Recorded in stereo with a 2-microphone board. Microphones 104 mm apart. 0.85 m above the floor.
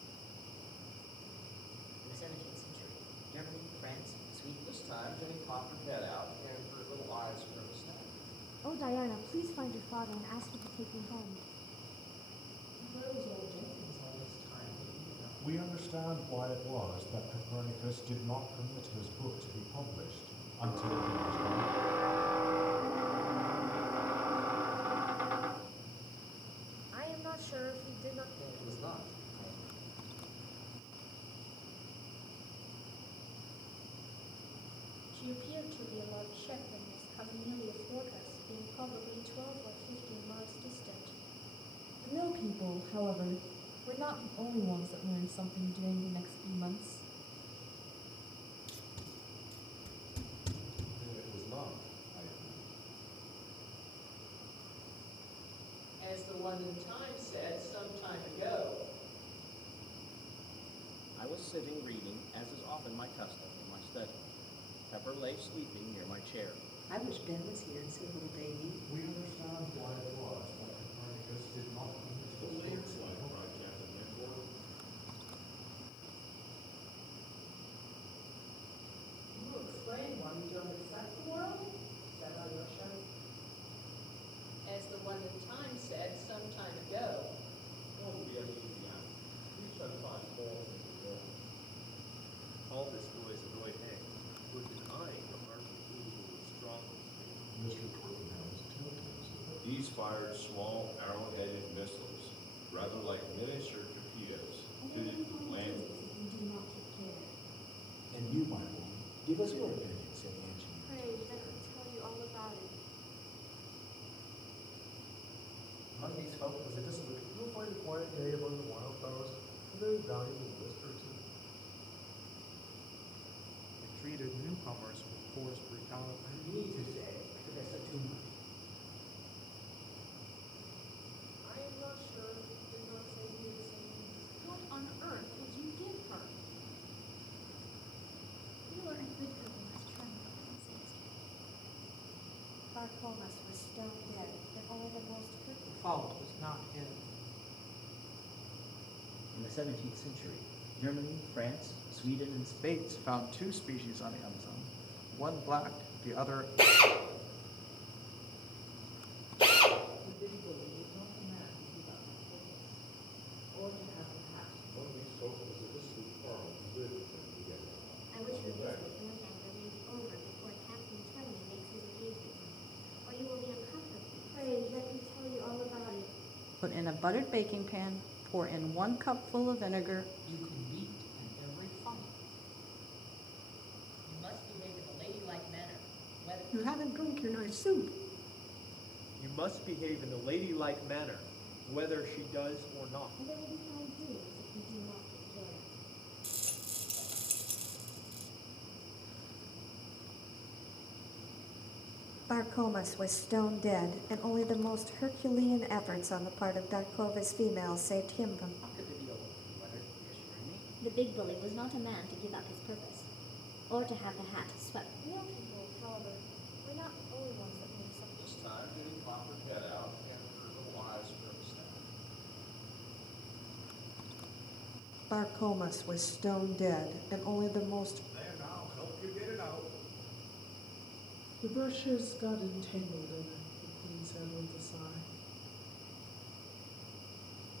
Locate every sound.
2.0 s a man speaking: 55° left (ahead or behind), 3.5 m
4.6 s a man speaking: 50° left (ahead or behind), 3.5 m
8.6 s a woman speaking: 30° left (ahead or behind), 0.6 m
12.8 s a woman speaking: 65° left (ahead or behind), 5.5 m
15.4 s a man speaking: 5° right (ahead or behind), 5.5 m
20.6 s a squeak: 20° right (ahead or behind), 0.6 m
26.9 s a woman speaking: 30° right (ahead or behind), 0.7 m
28.4 s a man speaking: 65° left (ahead or behind), 2.5 m
35.1 s a woman speaking: 50° left (ahead or behind), 2.5 m
42.0 s a woman speaking: 25° right (ahead or behind), 0.9 m
48.7 s tape being pulled: 60° left (ahead or behind), 1.7 m
51.0 s a man speaking: 30° left (ahead or behind), 5 m
56.0 s a woman speaking: 80° left, 5.5 m
61.2 s a man speaking: 45° left (ahead or behind), 0.8 m
66.9 s a woman speaking: 15° left (ahead or behind), 1.5 m
68.9 s a man speaking: 30° left (ahead or behind), 4 m
72.4 s a man speaking: 75° left (ahead or behind), 5.5 m
79.3 s a woman speaking: 80° left, 4.5 m
84.6 s a woman speaking: 60° left (ahead or behind), 4.5 m
88.0 s a man speaking: 75° left (ahead or behind), 4 m
92.7 s a man speaking: 40° left (ahead or behind), 1.2 m
97.5 s a man speaking: 15° left (ahead or behind), 5.5 m
99.6 s a man speaking: 85° left, 3 m
104.8 s a woman speaking: 65° left (ahead or behind), 2.5 m
108.1 s a man speaking: 70° left (ahead or behind), 4 m
110.9 s a woman speaking: 5° left (ahead or behind), 1.7 m
115.9 s a man speaking: 30° left (ahead or behind), 4.5 m
117.3 s a man speaking: 40° left (ahead or behind), 4 m
123.8 s a man speaking: 15° left (ahead or behind), 1.0 m
126.2 s a man speaking: 50° left (ahead or behind), 4.5 m
131.4 s a woman speaking: 40° left (ahead or behind), 5 m
134.4 s a woman speaking: 50° left (ahead or behind), 1.8 m
138.7 s a woman speaking: 20° left (ahead or behind), 1.8 m
142.7 s a woman speaking: 65° left (ahead or behind), 2 m
145.7 s a woman speaking: 15° left (ahead or behind), 2 m
149.3 s a man speaking: 35° left (ahead or behind), 0.9 m
152.6 s a man speaking: 10° left (ahead or behind), 0.9 m
156.6 s a drill: 55° left (ahead or behind), 1.7 m
160.0 s a woman speaking: 70° left (ahead or behind), 3.5 m
164.7 s a man speaking: 75° left (ahead or behind), 4 m
168.1 s a woman speaking: 5° left (ahead or behind), 4.5 m
174.3 s a woman speaking: 10° left (ahead or behind), 2.5 m
176.6 s a woman speaking: 25° right (ahead or behind), 0.5 m
180.3 s a woman speaking: 55° left (ahead or behind), 1.9 m
184.1 s a woman speaking: centre (ahead or behind), 5.5 m
186.5 s a man speaking: 5° right (ahead or behind), 1.0 m
189.2 s a woman speaking: 25° left (ahead or behind), 1.0 m
193.2 s a woman speaking: 10° right (ahead or behind), 2.5 m
196.2 s a rattle: 65° right (ahead or behind), 0.6 m
202.3 s a woman speaking: 25° left (ahead or behind), 0.6 m
208.6 s a man speaking: 15° right (ahead or behind), 1.5 m
210.8 s a woman speaking: 60° left (ahead or behind), 1.3 m
215.0 s a woman speaking: 60° left (ahead or behind), 2 m
218.2 s a man speaking: 80° left, 4 m
225.1 s a woman speaking: 35° left (ahead or behind), 0.8 m
228.1 s a man speaking: 25° left (ahead or behind), 4 m
231.4 s a woman speaking: 55° left (ahead or behind), 2 m